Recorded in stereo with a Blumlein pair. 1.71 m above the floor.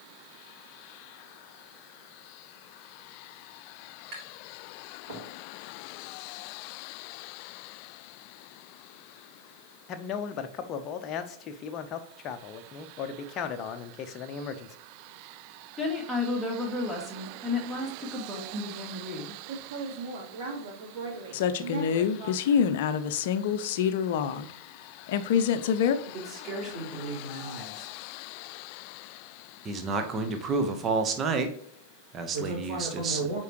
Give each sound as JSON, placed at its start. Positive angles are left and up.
{"t": 4.1, "sound": "tapping", "azimuth_deg": -40, "distance_m": 4.0}
{"t": 9.9, "sound": "a man speaking", "azimuth_deg": 30, "distance_m": 0.8}
{"t": 15.8, "sound": "a woman speaking", "azimuth_deg": 0, "distance_m": 2.5}
{"t": 19.5, "sound": "a woman speaking", "azimuth_deg": -45, "distance_m": 3.5}
{"t": 21.3, "sound": "a woman speaking", "azimuth_deg": 55, "distance_m": 0.6}
{"t": 26.1, "sound": "a man speaking", "azimuth_deg": -20, "distance_m": 4.0}
{"t": 29.6, "sound": "a man speaking", "azimuth_deg": -25, "distance_m": 1.0}
{"t": 32.3, "sound": "a man speaking", "azimuth_deg": -40, "distance_m": 2.5}